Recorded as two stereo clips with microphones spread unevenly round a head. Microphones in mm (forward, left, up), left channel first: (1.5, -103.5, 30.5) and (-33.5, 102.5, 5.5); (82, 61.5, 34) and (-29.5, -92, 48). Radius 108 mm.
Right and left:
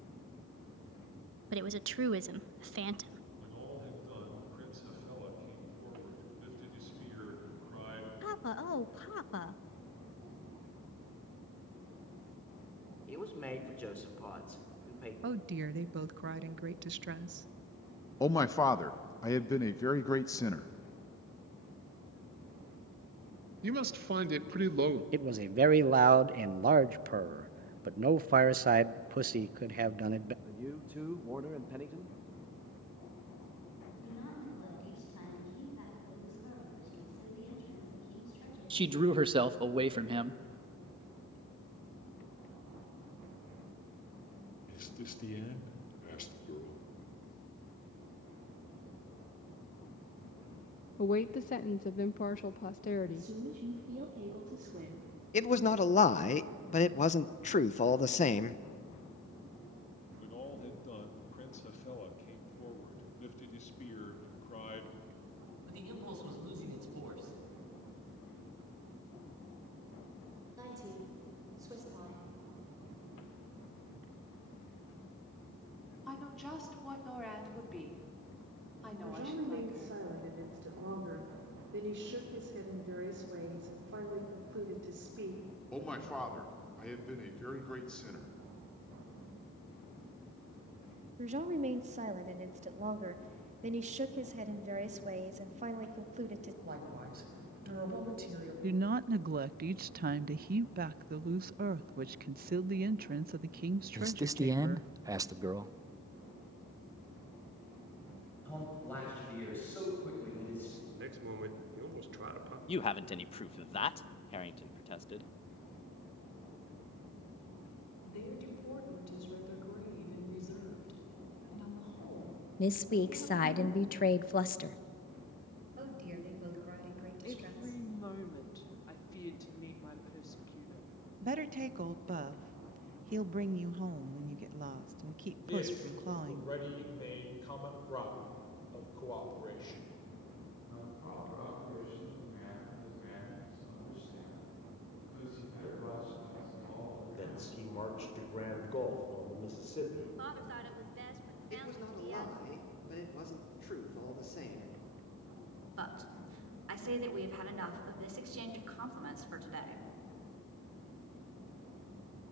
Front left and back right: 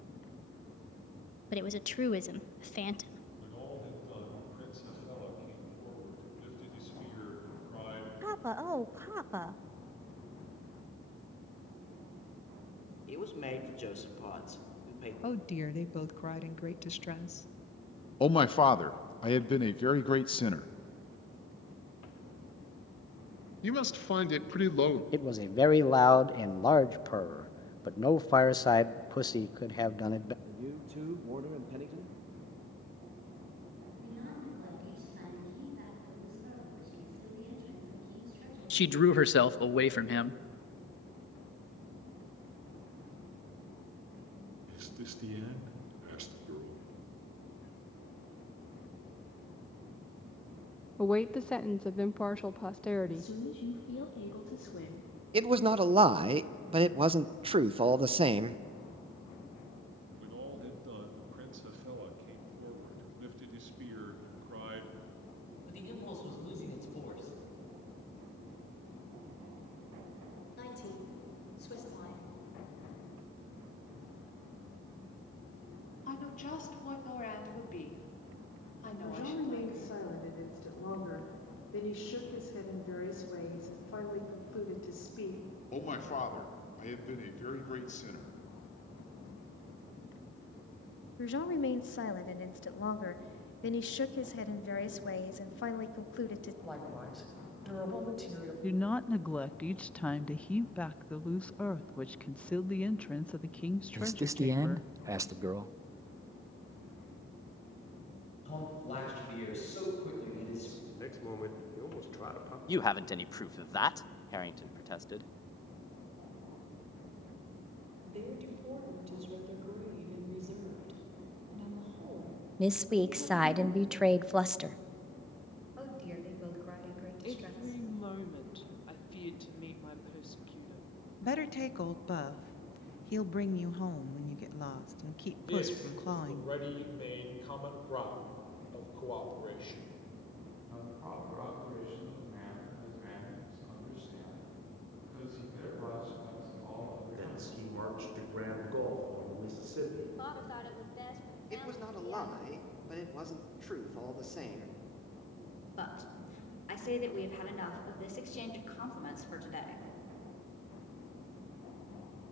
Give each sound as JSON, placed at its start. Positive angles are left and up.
{"t": 1.5, "sound": "a woman speaking", "azimuth_deg": 100, "distance_m": 0.7}
{"t": 3.4, "sound": "a man speaking", "azimuth_deg": 120, "distance_m": 7.0}
{"t": 8.2, "sound": "a woman speaking", "azimuth_deg": -50, "distance_m": 0.8}
{"t": 13.1, "sound": "a man speaking", "azimuth_deg": 5, "distance_m": 3.0}
{"t": 15.2, "sound": "a woman speaking", "azimuth_deg": 100, "distance_m": 0.7}
{"t": 18.2, "sound": "a man speaking", "azimuth_deg": -5, "distance_m": 0.6}
{"t": 23.6, "sound": "a man speaking", "azimuth_deg": 60, "distance_m": 1.1}
{"t": 25.1, "sound": "a man speaking", "azimuth_deg": 115, "distance_m": 0.6}
{"t": 30.4, "sound": "a man speaking", "azimuth_deg": 180, "distance_m": 0.9}
{"t": 34.0, "sound": "a woman speaking", "azimuth_deg": -85, "distance_m": 8.5}
{"t": 38.7, "sound": "a man speaking", "azimuth_deg": 35, "distance_m": 0.8}
{"t": 44.7, "sound": "a man speaking", "azimuth_deg": -130, "distance_m": 2.5}
{"t": 51.0, "sound": "a woman speaking", "azimuth_deg": -30, "distance_m": 0.5}
{"t": 53.1, "sound": "a woman speaking", "azimuth_deg": 50, "distance_m": 2.0}
{"t": 55.3, "sound": "a man speaking", "azimuth_deg": -100, "distance_m": 0.8}
{"t": 60.2, "sound": "a man speaking", "azimuth_deg": -140, "distance_m": 2.0}
{"t": 65.7, "sound": "a man speaking", "azimuth_deg": 110, "distance_m": 7.5}
{"t": 70.6, "sound": "a woman speaking", "azimuth_deg": 25, "distance_m": 4.5}
{"t": 76.1, "sound": "a woman speaking", "azimuth_deg": 10, "distance_m": 3.0}
{"t": 79.0, "sound": "a woman speaking", "azimuth_deg": 65, "distance_m": 2.5}
{"t": 85.7, "sound": "a man speaking", "azimuth_deg": 5, "distance_m": 3.0}
{"t": 91.2, "sound": "a woman speaking", "azimuth_deg": 45, "distance_m": 1.7}
{"t": 96.6, "sound": "a woman speaking", "azimuth_deg": 145, "distance_m": 5.5}
{"t": 98.6, "sound": "a woman speaking", "azimuth_deg": 135, "distance_m": 0.5}
{"t": 104.0, "sound": "a man speaking", "azimuth_deg": 160, "distance_m": 0.6}
{"t": 108.5, "sound": "a man speaking", "azimuth_deg": 0, "distance_m": 6.5}
{"t": 110.9, "sound": "a man speaking", "azimuth_deg": 130, "distance_m": 3.0}
{"t": 112.7, "sound": "a man speaking", "azimuth_deg": -15, "distance_m": 0.7}
{"t": 118.0, "sound": "a woman speaking", "azimuth_deg": -70, "distance_m": 4.0}
{"t": 122.6, "sound": "a woman speaking", "azimuth_deg": -35, "distance_m": 1.0}
{"t": 125.8, "sound": "a woman speaking", "azimuth_deg": 145, "distance_m": 5.5}
{"t": 127.2, "sound": "a woman speaking", "azimuth_deg": -5, "distance_m": 2.5}
{"t": 131.2, "sound": "a woman speaking", "azimuth_deg": 60, "distance_m": 1.0}
{"t": 135.4, "sound": "a man speaking", "azimuth_deg": -10, "distance_m": 4.5}
{"t": 140.7, "sound": "a man speaking", "azimuth_deg": -45, "distance_m": 9.5}
{"t": 147.2, "sound": "a man speaking", "azimuth_deg": -140, "distance_m": 4.0}
{"t": 150.2, "sound": "a woman speaking", "azimuth_deg": 125, "distance_m": 3.0}
{"t": 151.5, "sound": "a man speaking", "azimuth_deg": -35, "distance_m": 2.5}
{"t": 155.8, "sound": "a woman speaking", "azimuth_deg": 110, "distance_m": 3.0}